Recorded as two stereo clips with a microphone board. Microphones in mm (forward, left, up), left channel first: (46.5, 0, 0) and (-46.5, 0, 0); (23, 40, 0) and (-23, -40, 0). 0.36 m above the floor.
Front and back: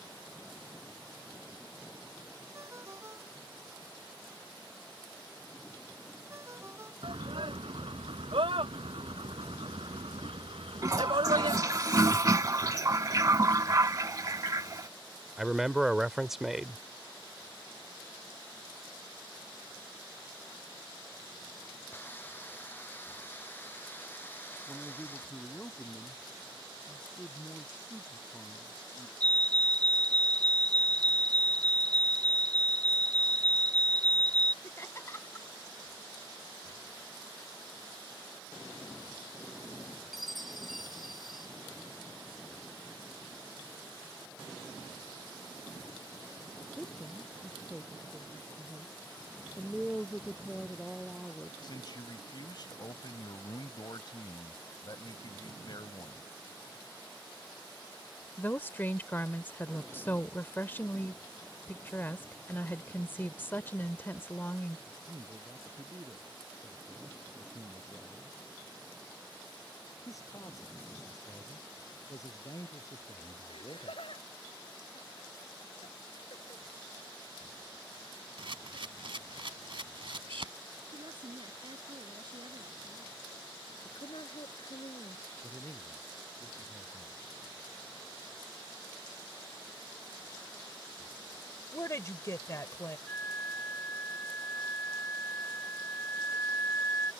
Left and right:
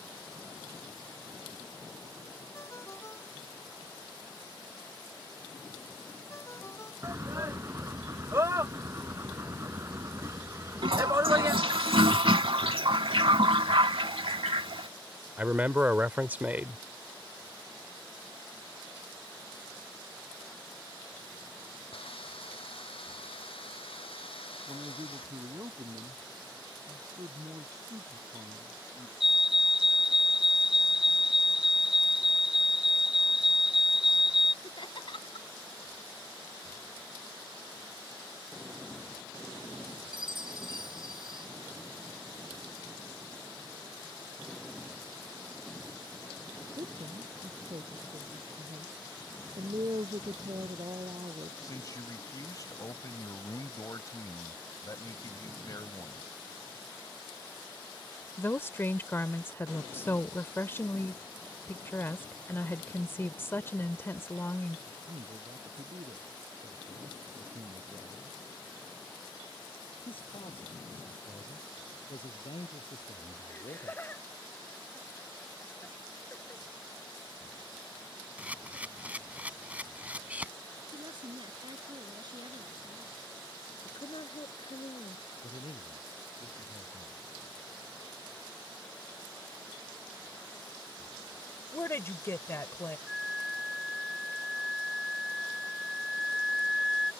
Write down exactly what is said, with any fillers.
I remember a reference made. When I was able to reopen them, I stood more stupefied. The meals were prepared at all hours. Since you refused to open your room door to me, let me give you fair warning. Those strange garments had looked so refreshingly picturesque, and I had conceived such an intense longing. This closet was as dangerous as the water. Where did you get that play?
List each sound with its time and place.
2.5 s a ringtone: 120° left
7.0 s a shout: straight behind
10.8 s a toilet flushing: 130° right
15.4 s a man speaking: 100° right
21.9 s a hiss: 70° left
24.7 s a man speaking: 75° right
29.2 s a fire alarm: 75° left
34.6 s laughter: 55° left
40.1 s a chime: 90° right
46.6 s a woman speaking: 85° right
51.6 s a man speaking: 20° left
58.4 s a woman speaking: 35° left
64.9 s a man speaking: 125° right
70.0 s a man speaking: 50° left
73.5 s laughter: 10° right
78.4 s a camera shutter: 165° left
80.9 s a woman speaking: 150° right
83.8 s a woman speaking: 30° left
85.4 s a man speaking: 60° left
91.7 s a woman speaking: 25° left
93.1 s a flute: 35° right